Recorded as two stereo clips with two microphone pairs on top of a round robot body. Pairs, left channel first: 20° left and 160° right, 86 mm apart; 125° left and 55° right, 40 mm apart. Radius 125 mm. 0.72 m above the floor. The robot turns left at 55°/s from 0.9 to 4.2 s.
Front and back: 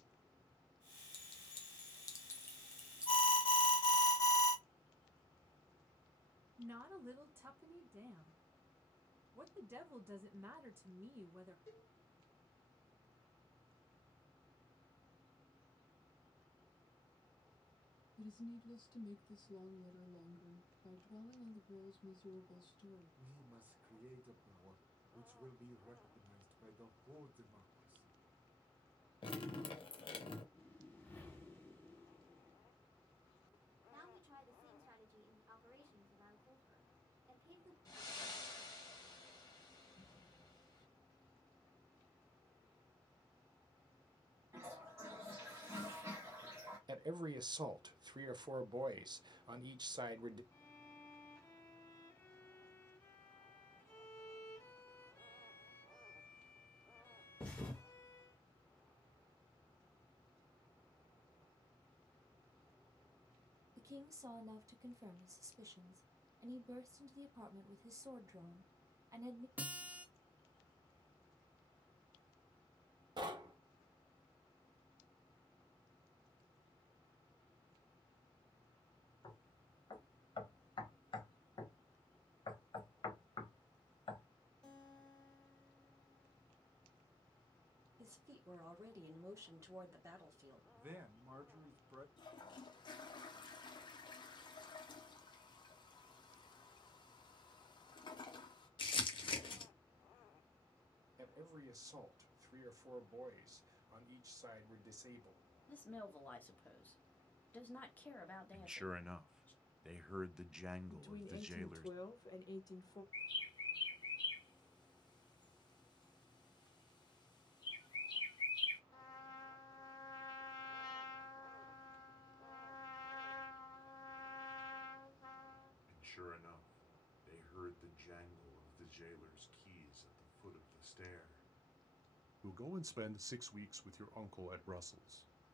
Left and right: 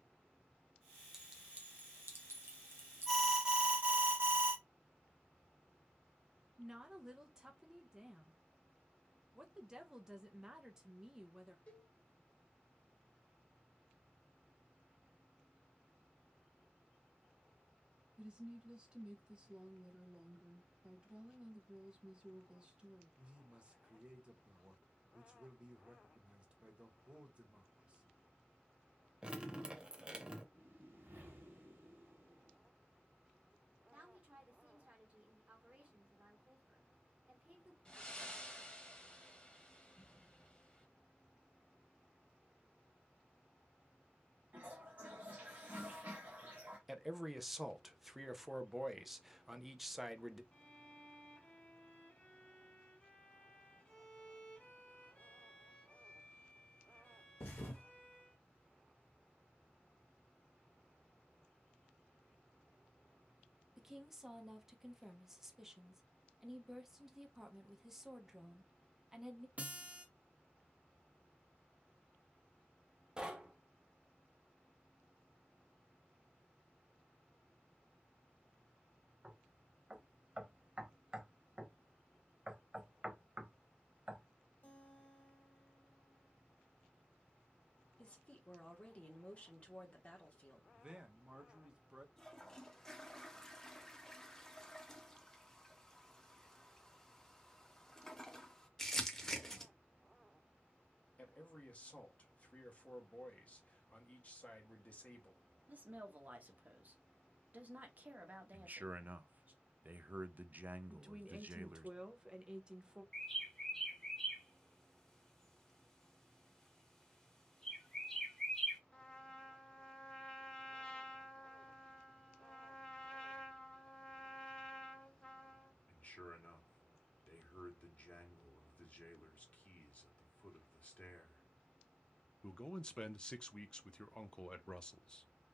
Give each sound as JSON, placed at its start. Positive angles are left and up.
{"t": 1.1, "sound": "a clink", "azimuth_deg": 25, "distance_m": 0.7}
{"t": 3.1, "sound": "an alarm", "azimuth_deg": 35, "distance_m": 0.9}
{"t": 6.6, "sound": "a woman speaking", "azimuth_deg": -120, "distance_m": 0.7}
{"t": 11.7, "sound": "a cowbell", "azimuth_deg": 70, "distance_m": 1.2}
{"t": 18.2, "sound": "a woman speaking", "azimuth_deg": 5, "distance_m": 1.0}
{"t": 23.2, "sound": "a man speaking", "azimuth_deg": -100, "distance_m": 1.3}
{"t": 29.2, "sound": "dripping", "azimuth_deg": 10, "distance_m": 0.9}
{"t": 30.5, "sound": "a whoosh", "azimuth_deg": -45, "distance_m": 1.6}
{"t": 33.9, "sound": "a woman speaking", "azimuth_deg": -110, "distance_m": 1.8}
{"t": 37.9, "sound": "breathing", "azimuth_deg": 60, "distance_m": 1.3}
{"t": 44.5, "sound": "a toilet flushing", "azimuth_deg": -100, "distance_m": 1.1}
{"t": 46.9, "sound": "a man speaking", "azimuth_deg": -140, "distance_m": 0.6}
{"t": 50.5, "sound": "a violin", "azimuth_deg": 75, "distance_m": 1.5}
{"t": 57.4, "sound": "a thud", "azimuth_deg": 100, "distance_m": 0.9}
{"t": 63.8, "sound": "a woman speaking", "azimuth_deg": -135, "distance_m": 1.0}
{"t": 69.6, "sound": "a guitar", "azimuth_deg": -95, "distance_m": 1.5}
{"t": 73.2, "sound": "knocking", "azimuth_deg": -125, "distance_m": 0.8}
{"t": 79.2, "sound": "knocking", "azimuth_deg": 5, "distance_m": 0.9}
{"t": 84.6, "sound": "a guitar", "azimuth_deg": 100, "distance_m": 1.8}
{"t": 88.0, "sound": "a woman speaking", "azimuth_deg": 165, "distance_m": 1.4}
{"t": 90.7, "sound": "a man speaking", "azimuth_deg": -105, "distance_m": 1.0}
{"t": 92.2, "sound": "a toilet flushing", "azimuth_deg": 50, "distance_m": 0.7}
{"t": 98.8, "sound": "crumpling", "azimuth_deg": 45, "distance_m": 0.8}
{"t": 101.2, "sound": "a man speaking", "azimuth_deg": 165, "distance_m": 1.2}
{"t": 105.7, "sound": "a woman speaking", "azimuth_deg": -40, "distance_m": 1.0}
{"t": 108.5, "sound": "a man speaking", "azimuth_deg": -75, "distance_m": 0.5}
{"t": 110.9, "sound": "a woman speaking", "azimuth_deg": 5, "distance_m": 0.8}
{"t": 113.1, "sound": "a bird", "azimuth_deg": 50, "distance_m": 0.9}
{"t": 118.9, "sound": "a trumpet", "azimuth_deg": 60, "distance_m": 1.0}
{"t": 125.9, "sound": "a man speaking", "azimuth_deg": 85, "distance_m": 1.5}
{"t": 132.4, "sound": "a man speaking", "azimuth_deg": 175, "distance_m": 0.6}